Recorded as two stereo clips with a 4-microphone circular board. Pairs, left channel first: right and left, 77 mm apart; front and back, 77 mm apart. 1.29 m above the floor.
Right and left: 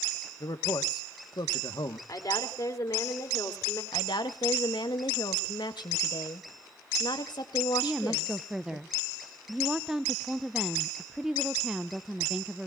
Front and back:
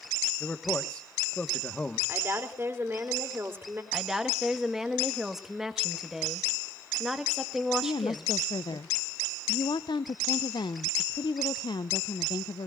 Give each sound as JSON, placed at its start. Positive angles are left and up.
{"t": 0.4, "sound": "a man speaking", "azimuth_deg": -75, "distance_m": 1.6}
{"t": 2.1, "sound": "a woman speaking", "azimuth_deg": -125, "distance_m": 3.5}
{"t": 3.9, "sound": "a woman speaking", "azimuth_deg": -95, "distance_m": 1.6}
{"t": 7.8, "sound": "a woman speaking", "azimuth_deg": 10, "distance_m": 0.5}